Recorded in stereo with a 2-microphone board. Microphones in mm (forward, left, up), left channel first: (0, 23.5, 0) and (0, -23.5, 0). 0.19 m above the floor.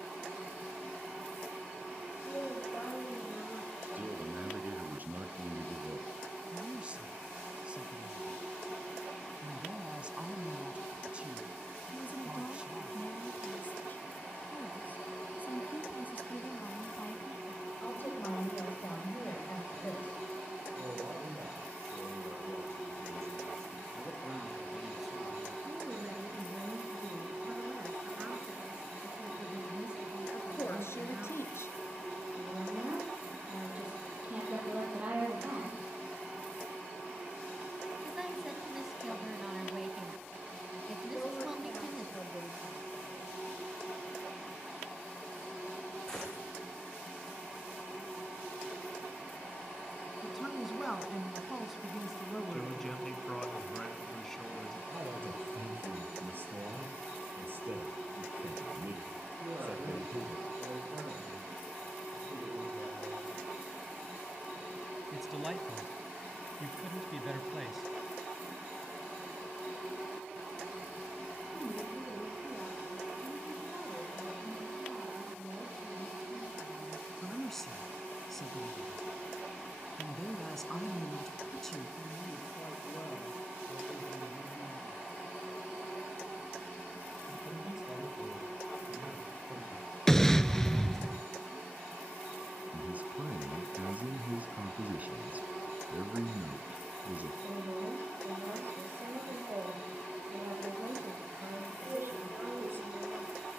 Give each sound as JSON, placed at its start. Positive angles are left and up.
{"t": 2.2, "sound": "a woman speaking", "side_deg": 30, "distance_m": 8.0}
{"t": 3.8, "sound": "a man speaking", "side_deg": -40, "distance_m": 2.5}
{"t": 6.5, "sound": "a woman speaking", "side_deg": -25, "distance_m": 1.3}
{"t": 11.9, "sound": "a woman speaking", "side_deg": 45, "distance_m": 1.3}
{"t": 17.8, "sound": "a woman speaking", "side_deg": 45, "distance_m": 9.5}
{"t": 20.8, "sound": "a man speaking", "side_deg": -70, "distance_m": 6.5}
{"t": 23.9, "sound": "a man speaking", "side_deg": 0, "distance_m": 4.5}
{"t": 25.6, "sound": "a woman speaking", "side_deg": -25, "distance_m": 3.0}
{"t": 30.3, "sound": "a woman speaking", "side_deg": 65, "distance_m": 3.0}
{"t": 32.4, "sound": "a woman speaking", "side_deg": -30, "distance_m": 7.5}
{"t": 38.0, "sound": "a woman speaking", "side_deg": -5, "distance_m": 1.5}
{"t": 41.1, "sound": "a woman speaking", "side_deg": 20, "distance_m": 5.5}
{"t": 46.1, "sound": "a gunshot", "side_deg": 10, "distance_m": 6.0}
{"t": 50.2, "sound": "a woman speaking", "side_deg": 0, "distance_m": 2.0}
{"t": 52.5, "sound": "a man speaking", "side_deg": 10, "distance_m": 2.0}
{"t": 54.9, "sound": "a man speaking", "side_deg": -50, "distance_m": 5.5}
{"t": 59.4, "sound": "a man speaking", "side_deg": -75, "distance_m": 6.5}
{"t": 65.1, "sound": "a man speaking", "side_deg": 0, "distance_m": 1.0}
{"t": 71.4, "sound": "a woman speaking", "side_deg": 0, "distance_m": 5.5}
{"t": 77.2, "sound": "a woman speaking", "side_deg": 5, "distance_m": 1.8}
{"t": 82.0, "sound": "a woman speaking", "side_deg": 45, "distance_m": 2.5}
{"t": 87.3, "sound": "a man speaking", "side_deg": -10, "distance_m": 7.5}
{"t": 90.1, "sound": "an explosion", "side_deg": 10, "distance_m": 0.5}
{"t": 92.7, "sound": "a man speaking", "side_deg": -35, "distance_m": 1.7}
{"t": 97.4, "sound": "a woman speaking", "side_deg": -60, "distance_m": 6.5}
{"t": 101.8, "sound": "a woman speaking", "side_deg": -35, "distance_m": 9.5}